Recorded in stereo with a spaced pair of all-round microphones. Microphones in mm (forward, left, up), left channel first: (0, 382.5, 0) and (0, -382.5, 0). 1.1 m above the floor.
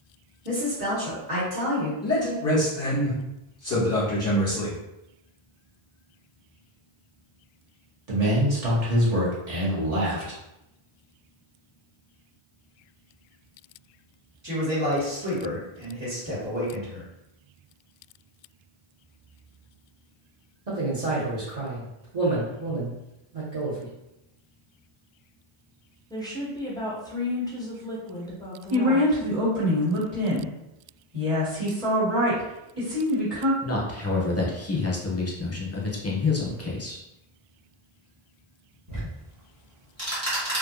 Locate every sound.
0.5 s a woman speaking: 70° right (ahead or behind), 1.4 m
2.0 s a man speaking: 20° left (ahead or behind), 1.4 m
8.1 s a man speaking: 55° right (ahead or behind), 1.0 m
14.4 s a man speaking: 35° right (ahead or behind), 2.0 m
20.7 s a man speaking: 55° right (ahead or behind), 0.9 m
26.1 s a woman speaking: 5° left (ahead or behind), 0.6 m
28.7 s a woman speaking: 50° right (ahead or behind), 1.7 m
33.6 s a man speaking: 20° left (ahead or behind), 0.5 m
38.9 s ticking: 25° right (ahead or behind), 1.3 m